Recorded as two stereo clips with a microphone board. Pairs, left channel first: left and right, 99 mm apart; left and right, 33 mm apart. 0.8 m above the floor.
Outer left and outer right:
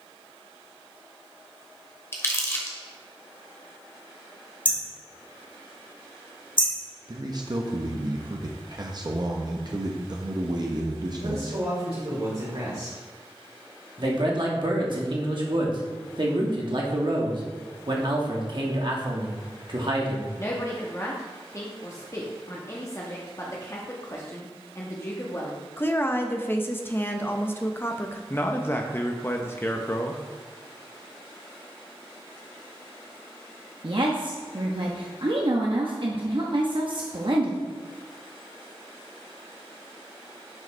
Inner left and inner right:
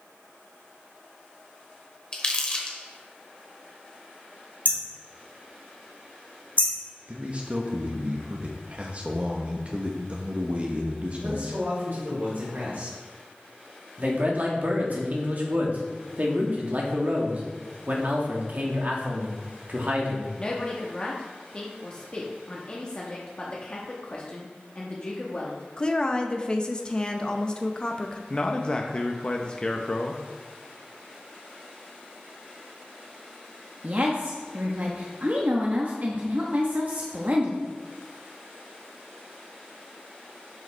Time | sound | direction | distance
2.1 | crumpling | 25° left (ahead or behind) | 1.2 m
4.7 | hammering | 55° left (ahead or behind) | 1.2 m
7.1 | a man speaking | 40° right (ahead or behind) | 0.7 m
11.2 | a man speaking | 80° right | 3 m
14.0 | a man speaking | 50° right (ahead or behind) | 1.4 m
20.4 | a woman speaking | 30° left (ahead or behind) | 1.1 m
25.8 | a woman speaking | 20° left (ahead or behind) | 0.6 m
28.3 | a man speaking | 25° left (ahead or behind) | 0.6 m
33.8 | a woman speaking | 50° right (ahead or behind) | 0.8 m